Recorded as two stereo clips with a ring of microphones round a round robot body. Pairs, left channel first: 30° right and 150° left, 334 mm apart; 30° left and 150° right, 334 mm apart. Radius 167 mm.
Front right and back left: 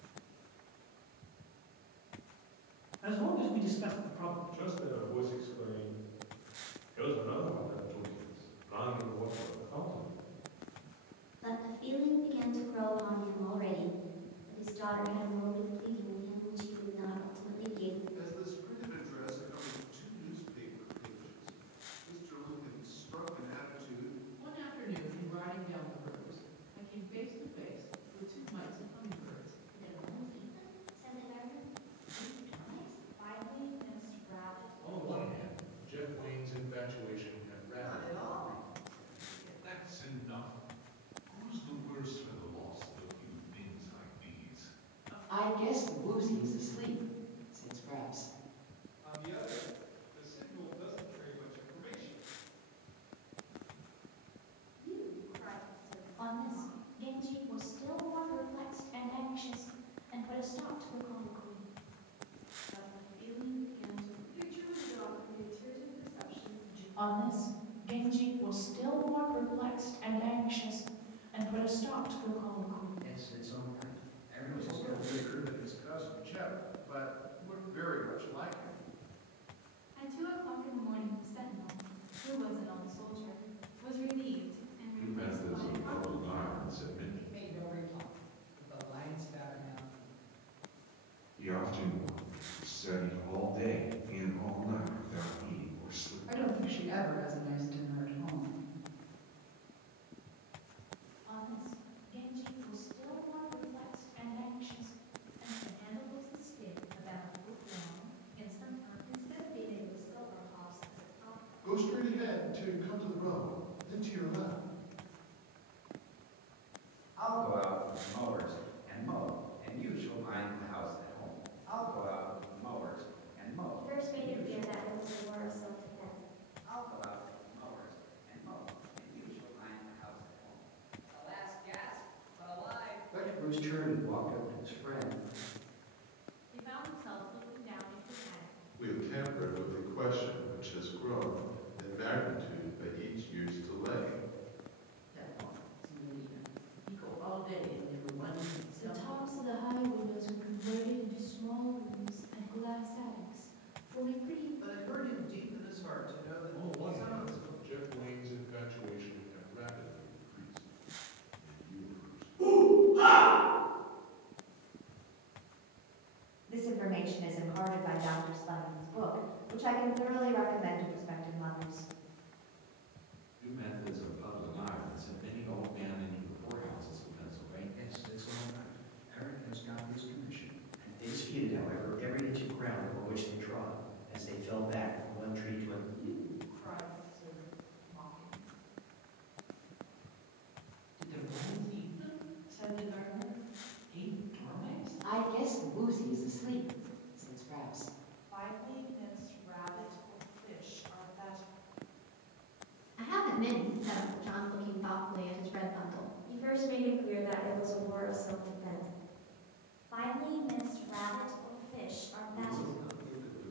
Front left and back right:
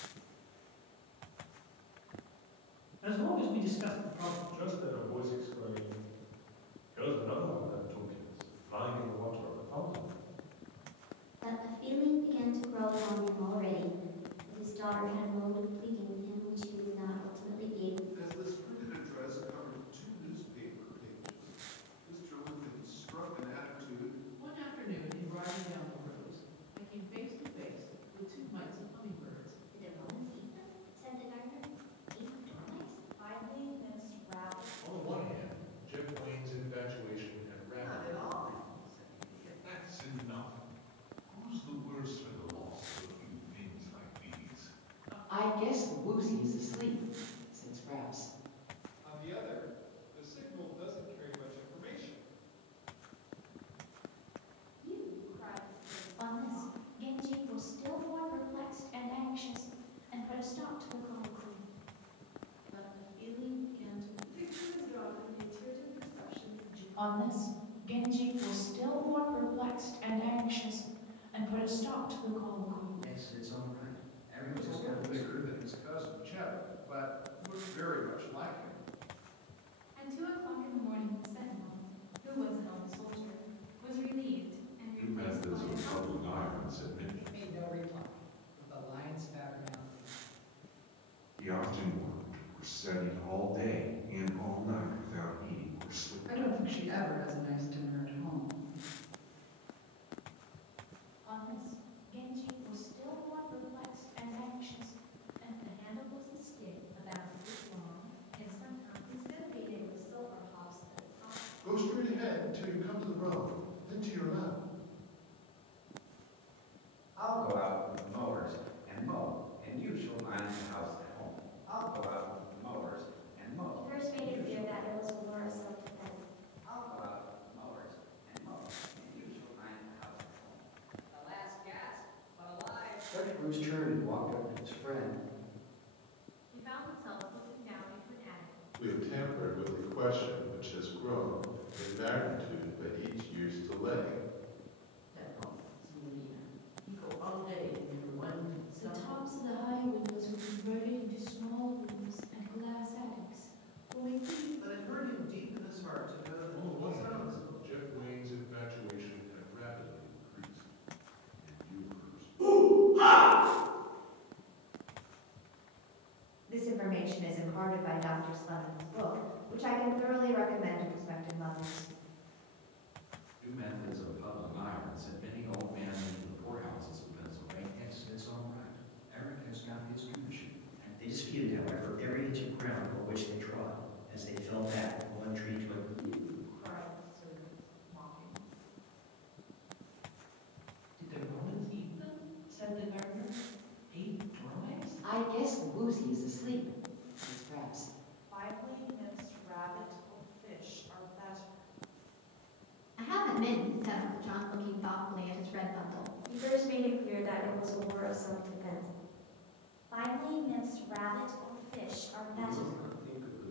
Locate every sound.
3.0 s a man speaking: 80° left, 0.9 m
4.4 s a man speaking: 160° left, 1.2 m
11.4 s a woman speaking: 65° right, 1.1 m
18.1 s a man speaking: 125° left, 1.6 m
24.4 s a woman speaking: 135° left, 1.1 m
29.7 s a woman speaking: 50° right, 1.5 m
33.2 s a woman speaking: 5° left, 0.8 m
34.8 s a man speaking: 90° right, 1.1 m
37.8 s a man speaking: 140° right, 1.6 m
39.6 s a man speaking: 140° left, 1.6 m
45.3 s a woman speaking: straight ahead, 1.3 m
49.0 s a woman speaking: 5° right, 1.2 m
54.8 s a woman speaking: 100° left, 0.9 m
56.2 s a woman speaking: 20° left, 0.7 m
62.7 s a woman speaking: 25° left, 0.9 m
64.2 s a woman speaking: 15° left, 0.9 m
67.0 s a woman speaking: 115° right, 1.0 m
73.0 s a man speaking: 120° left, 1.4 m
74.4 s a man speaking: 140° left, 1.8 m
80.0 s a woman speaking: 140° left, 1.8 m
85.0 s a man speaking: 45° left, 1.5 m
87.1 s a man speaking: 65° left, 1.2 m
91.4 s a man speaking: 85° right, 0.8 m
96.3 s a woman speaking: 145° right, 1.6 m
101.2 s a woman speaking: 95° left, 1.4 m
105.6 s a woman speaking: 165° left, 0.9 m
109.0 s a woman speaking: 45° right, 1.4 m
111.6 s a man speaking: 55° right, 1.1 m
117.2 s a man speaking: 145° left, 1.5 m
121.7 s a man speaking: 165° left, 0.8 m
123.7 s a woman speaking: 45° left, 1.2 m
126.6 s a man speaking: 115° left, 1.3 m
131.0 s a woman speaking: 130° left, 1.1 m
133.1 s a man speaking: 120° left, 1.1 m
136.5 s a woman speaking: 100° left, 0.7 m
138.8 s a man speaking: 30° right, 0.8 m
145.1 s a woman speaking: 135° left, 1.8 m
148.8 s a woman speaking: 15° left, 1.2 m
154.6 s a man speaking: 145° right, 1.2 m
156.5 s a man speaking: 165° right, 1.1 m
162.4 s a shout: 140° right, 1.6 m
166.5 s a woman speaking: 110° left, 1.0 m
173.4 s a man speaking: 85° left, 1.3 m
177.7 s a man speaking: 170° right, 1.3 m
181.0 s a man speaking: 45° left, 1.4 m
185.9 s a woman speaking: 130° left, 1.5 m
191.0 s a woman speaking: 170° right, 1.5 m
195.0 s a woman speaking: 45° left, 1.6 m
198.3 s a woman speaking: 75° right, 1.0 m
203.0 s a woman speaking: 5° right, 1.0 m
206.3 s a woman speaking: 45° left, 0.9 m
209.9 s a woman speaking: 85° right, 0.9 m
212.3 s a man speaking: 30° left, 0.9 m